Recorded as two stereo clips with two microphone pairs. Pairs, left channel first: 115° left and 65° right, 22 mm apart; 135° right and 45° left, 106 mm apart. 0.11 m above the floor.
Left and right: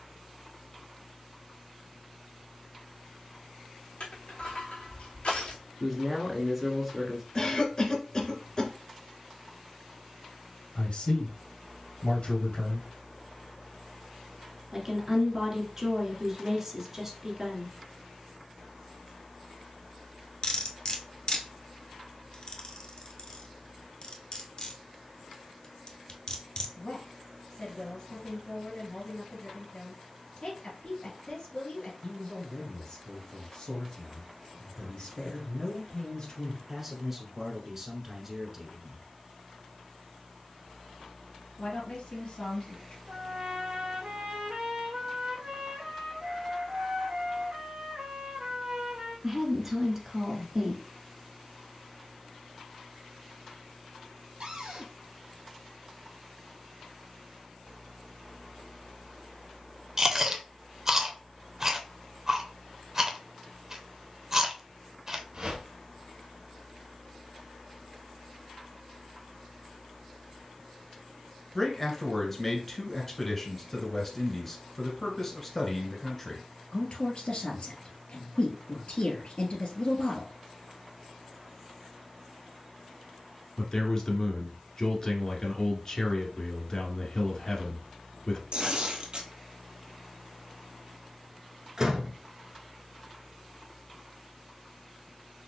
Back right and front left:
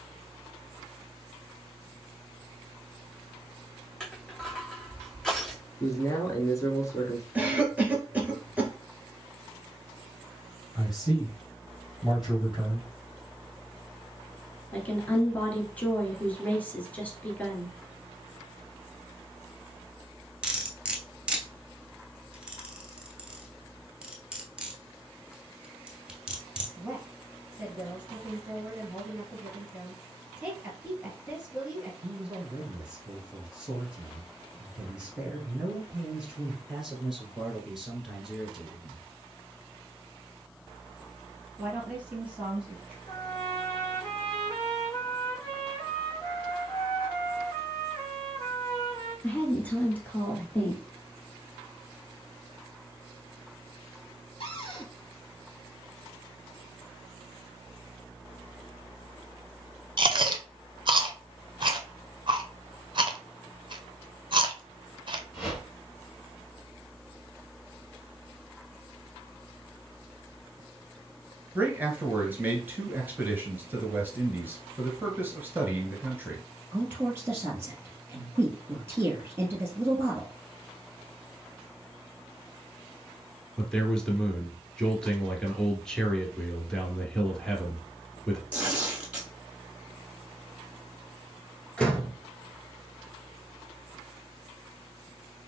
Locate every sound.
4.0 s crushing: 140° left, 1.9 m
5.8 s a man speaking: 130° right, 1.3 m
7.3 s a cough: 105° left, 1.2 m
10.8 s a man speaking: 125° left, 2.5 m
14.7 s a woman speaking: 80° right, 1.3 m
20.4 s cutlery clinking: 120° left, 1.0 m
26.8 s a woman speaking: 115° left, 2 m
32.0 s a man speaking: 120° left, 1.9 m
36.7 s a man speaking: 35° right, 1.1 m
41.6 s a woman speaking: 115° left, 2.0 m
43.1 s a trumpet: 75° right, 1.6 m
49.2 s a woman speaking: 95° right, 1.1 m
54.4 s a cupboard door: 105° right, 1.5 m
60.0 s chewing: 5° left, 0.5 m
65.3 s a whoosh: 40° right, 2 m
71.5 s a man speaking: 60° left, 1.1 m
76.7 s a woman speaking: 105° left, 2.5 m
83.6 s a man speaking: 145° left, 1.2 m
88.5 s tearing paper: 30° right, 1.5 m
91.8 s a door slam: 65° right, 1.0 m